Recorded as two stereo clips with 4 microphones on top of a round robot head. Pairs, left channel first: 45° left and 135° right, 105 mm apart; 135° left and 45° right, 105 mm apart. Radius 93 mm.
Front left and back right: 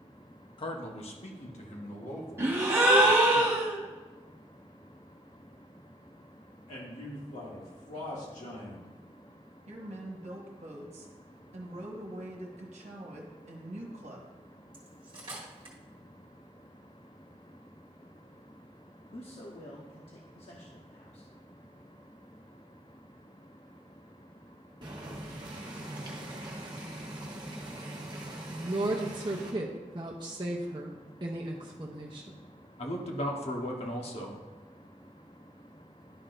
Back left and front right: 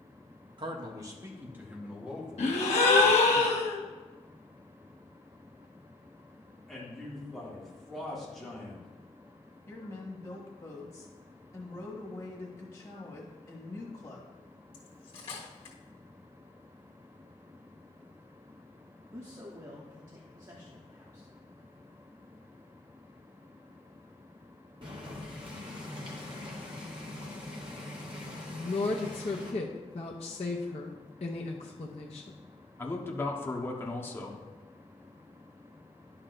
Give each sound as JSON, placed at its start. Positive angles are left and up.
{"t": 0.6, "sound": "a man speaking", "azimuth_deg": 0, "distance_m": 0.9}
{"t": 2.4, "sound": "a gasp", "azimuth_deg": 155, "distance_m": 1.1}
{"t": 6.7, "sound": "a man speaking", "azimuth_deg": 50, "distance_m": 2.5}
{"t": 9.7, "sound": "a woman speaking", "azimuth_deg": -160, "distance_m": 1.2}
{"t": 14.7, "sound": "cutlery clinking", "azimuth_deg": 175, "distance_m": 1.4}
{"t": 19.1, "sound": "a man speaking", "azimuth_deg": 15, "distance_m": 1.0}
{"t": 24.8, "sound": "boiling", "azimuth_deg": -90, "distance_m": 1.0}
{"t": 28.5, "sound": "a woman speaking", "azimuth_deg": 170, "distance_m": 0.6}
{"t": 32.8, "sound": "a man speaking", "azimuth_deg": 70, "distance_m": 1.2}